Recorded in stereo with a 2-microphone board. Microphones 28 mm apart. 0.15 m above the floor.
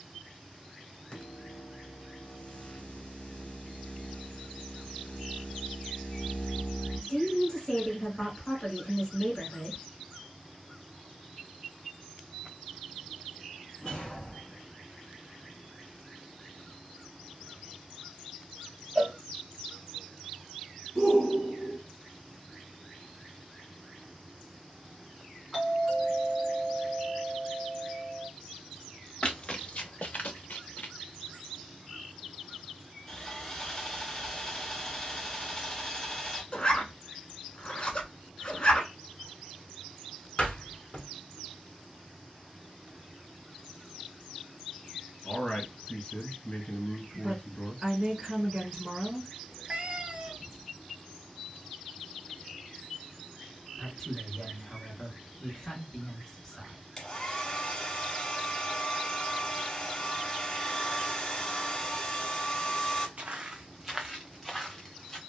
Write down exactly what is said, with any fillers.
Do you mean to say that you have bought property in this neighborhood? Alright, he said, making a move towards but the door. I may come again tomorrow? At two A M, however, we find the end subside.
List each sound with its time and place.
1.1 s a microwave: 40° left (ahead or behind), 1.3 m
7.1 s a woman speaking: 25° left (ahead or behind), 1.5 m
13.8 s a whoosh: 30° left (ahead or behind), 1.6 m
18.9 s a cowbell: 15° right (ahead or behind), 1.4 m
20.9 s a shout: 10° left (ahead or behind), 1.6 m
25.5 s a doorbell: 5° right (ahead or behind), 1.6 m
29.2 s running footsteps: 35° left (ahead or behind), 1.1 m; by 30.9 s 85° left, 1.0 m
33.1 s sawing: 10° left (ahead or behind), 1.1 m
36.5 s a zipper: 35° left (ahead or behind), 0.9 m
40.4 s a door slam: 40° left (ahead or behind), 1.0 m
45.2 s a man speaking: 35° left (ahead or behind), 1.6 m
47.1 s a woman speaking: 30° right (ahead or behind), 1.4 m
49.4 s a cat meowing: 40° right (ahead or behind), 0.7 m
53.8 s a man speaking: 5° left (ahead or behind), 2 m
57.0 s a hair dryer: 20° left (ahead or behind), 1.0 m
63.2 s footsteps: 55° right (ahead or behind), 0.5 m; by 65.2 s 15° left (ahead or behind), 1.2 m